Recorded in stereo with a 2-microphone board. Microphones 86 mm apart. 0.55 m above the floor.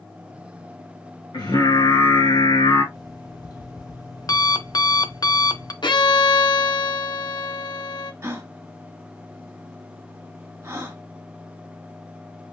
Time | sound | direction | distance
1.3 | singing | 65° left (ahead or behind) | 2.5 m
2.9 | an alarm clock | 50° left (ahead or behind) | 0.6 m
5.8 | a violin | 60° left (ahead or behind) | 0.6 m
8.2 | a gasp | 35° right (ahead or behind) | 1.8 m